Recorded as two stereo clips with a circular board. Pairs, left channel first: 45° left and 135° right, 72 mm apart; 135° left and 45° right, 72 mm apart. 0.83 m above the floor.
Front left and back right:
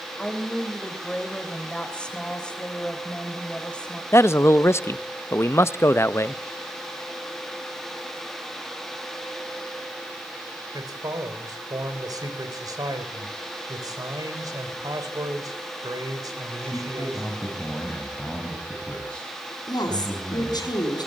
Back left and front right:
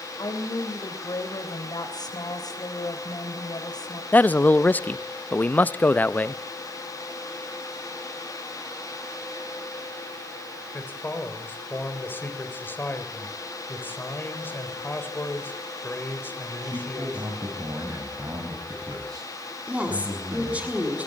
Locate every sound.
0.2 s a woman speaking: 120° left, 3.5 m
4.1 s a man speaking: 80° left, 0.6 m
10.7 s a man speaking: 165° right, 3 m
16.6 s a man speaking: 30° right, 5 m
19.7 s a woman speaking: 25° left, 6.5 m